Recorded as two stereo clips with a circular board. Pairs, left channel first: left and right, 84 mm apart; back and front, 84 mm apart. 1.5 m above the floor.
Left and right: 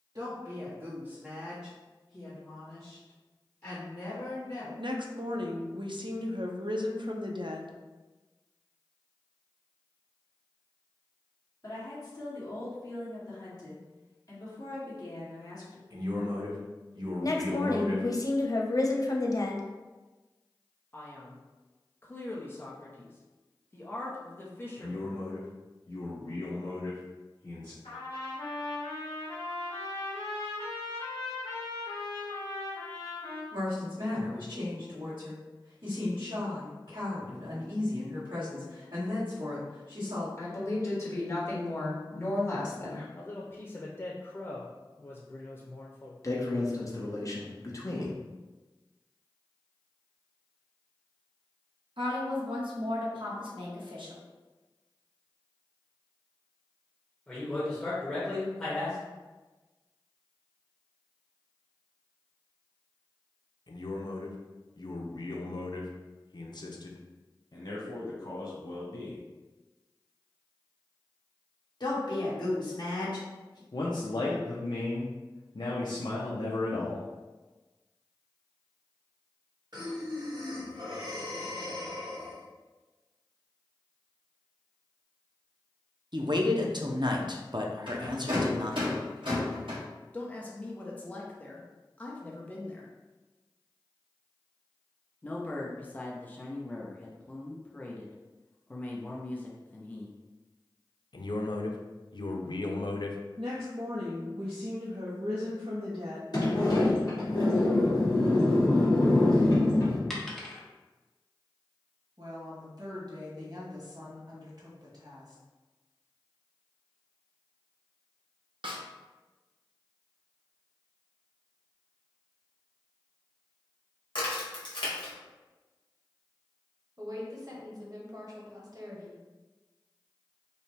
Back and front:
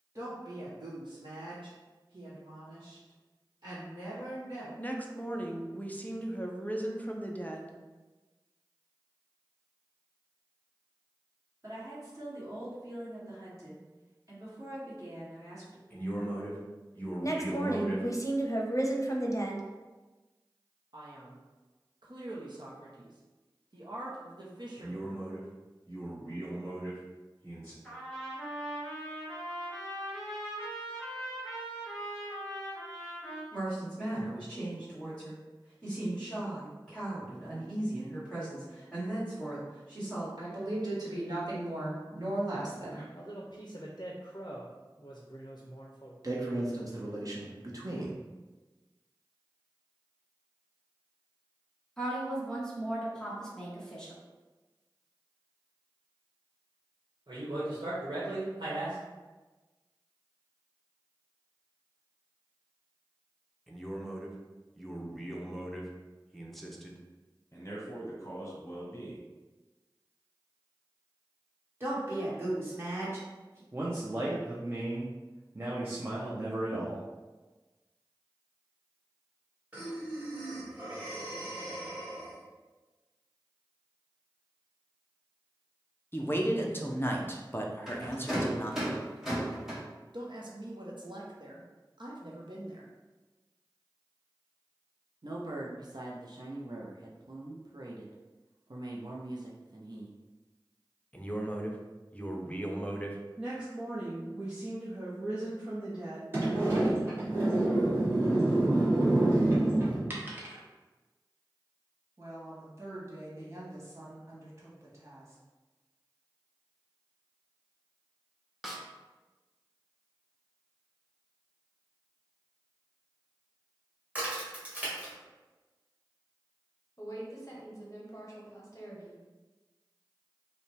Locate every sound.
0.1 s a woman speaking: 55° right, 0.9 m; by 4.7 s 50° left, 2 m
4.8 s a woman speaking: 110° right, 0.5 m
11.6 s a woman speaking: 50° left, 1.6 m
15.9 s a man speaking: 115° right, 1.1 m
17.2 s a woman speaking: 135° left, 0.6 m
20.9 s a man speaking: 25° left, 0.7 m
24.8 s a man speaking: 50° left, 1.7 m
27.8 s a trumpet: 90° left, 1.7 m
33.5 s a woman speaking: 100° right, 2.0 m
40.4 s a woman speaking: 35° left, 1.5 m
43.1 s a man speaking: 145° left, 0.5 m
46.2 s a man speaking: 40° left, 1.0 m
52.0 s a woman speaking: 100° right, 1.2 m
57.3 s a man speaking: 15° left, 1.2 m
63.7 s a man speaking: 90° left, 0.7 m
67.5 s a man speaking: 115° left, 0.8 m
71.8 s a woman speaking: 60° left, 1.7 m
73.7 s a man speaking: 60° left, 0.6 m
79.7 s breathing: 70° right, 1.6 m
86.1 s a man speaking: 120° right, 0.6 m
87.9 s a rattle: 85° right, 1.5 m
90.1 s a woman speaking: 20° left, 0.8 m
95.2 s a man speaking: 20° left, 0.5 m
101.1 s a man speaking: 110° left, 0.6 m
103.4 s a woman speaking: 75° right, 0.8 m
106.3 s a sliding door: 55° left, 1.8 m
110.1 s a dropped coin: 5° left, 0.9 m
112.2 s a woman speaking: 55° right, 1.4 m
118.6 s a snare drum: 90° right, 0.6 m
124.2 s a crack: 75° left, 1.7 m
127.0 s a woman speaking: 130° right, 1.1 m